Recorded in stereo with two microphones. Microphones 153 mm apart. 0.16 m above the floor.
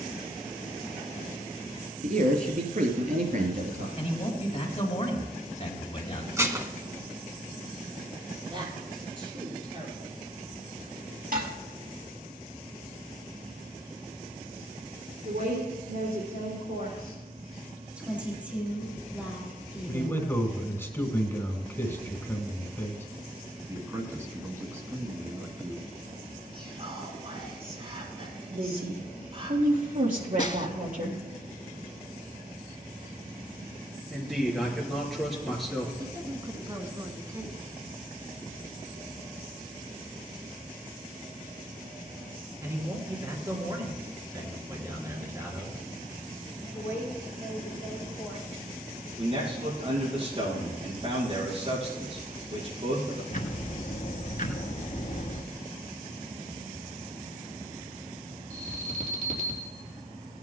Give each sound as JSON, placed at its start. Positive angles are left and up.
{"t": 2.0, "sound": "a man speaking", "side_deg": -60, "distance_m": 3.0}
{"t": 4.0, "sound": "a man speaking", "side_deg": 45, "distance_m": 3.5}
{"t": 6.4, "sound": "dishes clattering", "side_deg": -20, "distance_m": 0.9}
{"t": 8.5, "sound": "a woman speaking", "side_deg": -35, "distance_m": 4.5}
{"t": 11.3, "sound": "dishes clattering", "side_deg": -65, "distance_m": 2.0}
{"t": 15.2, "sound": "a woman speaking", "side_deg": -65, "distance_m": 4.0}
{"t": 17.9, "sound": "a woman speaking", "side_deg": -10, "distance_m": 5.0}
{"t": 19.9, "sound": "a man speaking", "side_deg": 15, "distance_m": 1.7}
{"t": 23.7, "sound": "a man speaking", "side_deg": -20, "distance_m": 1.4}
{"t": 26.5, "sound": "whispering", "side_deg": -40, "distance_m": 4.5}
{"t": 28.5, "sound": "a woman speaking", "side_deg": -60, "distance_m": 3.0}
{"t": 30.4, "sound": "a snare drum", "side_deg": 50, "distance_m": 0.6}
{"t": 34.1, "sound": "a man speaking", "side_deg": 0, "distance_m": 3.0}
{"t": 36.0, "sound": "a woman speaking", "side_deg": -20, "distance_m": 1.3}
{"t": 42.6, "sound": "a man speaking", "side_deg": -20, "distance_m": 3.0}
{"t": 46.7, "sound": "a woman speaking", "side_deg": -15, "distance_m": 5.5}
{"t": 49.2, "sound": "a man speaking", "side_deg": -40, "distance_m": 5.5}
{"t": 53.3, "sound": "ticking", "side_deg": 55, "distance_m": 1.0}
{"t": 58.5, "sound": "an alarm", "side_deg": -55, "distance_m": 3.5}